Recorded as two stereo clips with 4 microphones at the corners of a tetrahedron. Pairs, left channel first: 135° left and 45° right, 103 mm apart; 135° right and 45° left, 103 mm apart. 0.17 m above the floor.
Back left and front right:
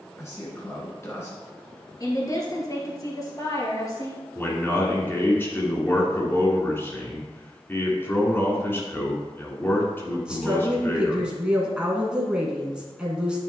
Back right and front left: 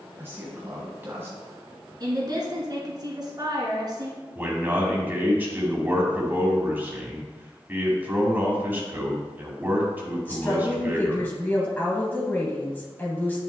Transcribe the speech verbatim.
I see a cloud of dust. In the distance they could see the spire, Essie. When not engaged in the work of overseeing, he had thrown off his coat and worked with the most vigor. Struggling figures reeled out of the radiance and loosed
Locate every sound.
0.2 s a man speaking: 100° left, 1.4 m
2.0 s a woman speaking: 85° left, 2 m
4.3 s a man speaking: 95° left, 1.9 m
10.2 s a woman speaking: 105° right, 1.4 m